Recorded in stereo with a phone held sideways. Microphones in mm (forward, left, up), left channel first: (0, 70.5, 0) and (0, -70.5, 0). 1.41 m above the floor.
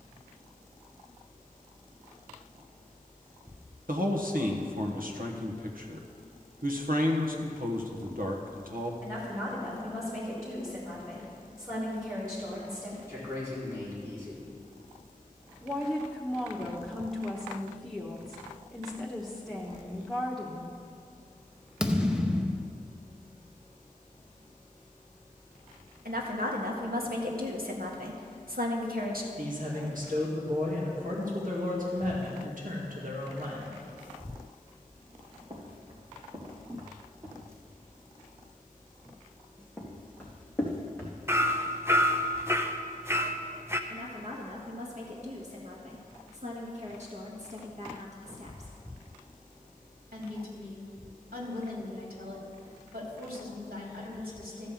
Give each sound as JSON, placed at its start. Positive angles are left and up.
{"t": 3.9, "sound": "a man speaking", "side_deg": -75, "distance_m": 1.3}
{"t": 9.0, "sound": "a woman speaking", "side_deg": -20, "distance_m": 4.0}
{"t": 13.1, "sound": "a man speaking", "side_deg": -20, "distance_m": 4.5}
{"t": 15.6, "sound": "a woman speaking", "side_deg": 0, "distance_m": 1.0}
{"t": 21.8, "sound": "a thud", "side_deg": -5, "distance_m": 0.7}
{"t": 26.1, "sound": "a woman speaking", "side_deg": -80, "distance_m": 1.6}
{"t": 29.4, "sound": "a man speaking", "side_deg": -65, "distance_m": 1.9}
{"t": 35.5, "sound": "footsteps", "side_deg": -40, "distance_m": 3.0}
{"t": 41.3, "sound": "hammering", "side_deg": -15, "distance_m": 0.6}
{"t": 43.9, "sound": "a woman speaking", "side_deg": -50, "distance_m": 1.4}
{"t": 50.1, "sound": "a woman speaking", "side_deg": -90, "distance_m": 3.0}